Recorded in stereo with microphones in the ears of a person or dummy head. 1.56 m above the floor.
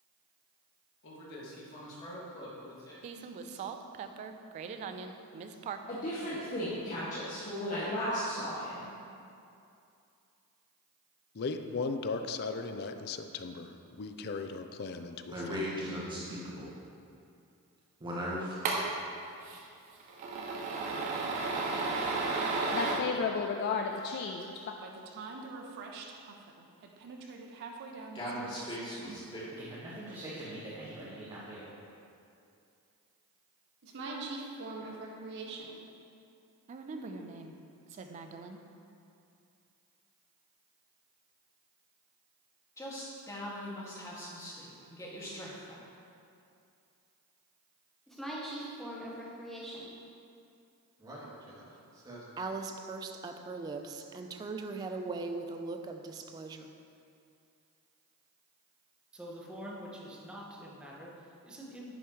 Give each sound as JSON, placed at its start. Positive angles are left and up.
{"t": 1.0, "sound": "a man speaking", "side_deg": 60, "distance_m": 2.5}
{"t": 3.0, "sound": "a woman speaking", "side_deg": -40, "distance_m": 0.5}
{"t": 5.9, "sound": "a woman speaking", "side_deg": 40, "distance_m": 2.0}
{"t": 11.3, "sound": "a man speaking", "side_deg": 50, "distance_m": 0.7}
{"t": 15.3, "sound": "a man speaking", "side_deg": -20, "distance_m": 1.8}
{"t": 18.6, "sound": "boiling", "side_deg": -45, "distance_m": 1.2}
{"t": 22.7, "sound": "a woman speaking", "side_deg": 55, "distance_m": 0.6}
{"t": 24.8, "sound": "a woman speaking", "side_deg": -60, "distance_m": 0.9}
{"t": 28.1, "sound": "a man speaking", "side_deg": 25, "distance_m": 3.0}
{"t": 29.5, "sound": "a man speaking", "side_deg": -20, "distance_m": 1.7}
{"t": 33.8, "sound": "a woman speaking", "side_deg": -60, "distance_m": 1.8}
{"t": 36.7, "sound": "a woman speaking", "side_deg": -35, "distance_m": 0.7}
{"t": 42.8, "sound": "a woman speaking", "side_deg": 15, "distance_m": 2.0}
{"t": 48.1, "sound": "a woman speaking", "side_deg": 5, "distance_m": 1.9}
{"t": 51.0, "sound": "a man speaking", "side_deg": -20, "distance_m": 3.0}
{"t": 52.4, "sound": "a woman speaking", "side_deg": -25, "distance_m": 0.7}
{"t": 59.1, "sound": "a man speaking", "side_deg": -10, "distance_m": 1.6}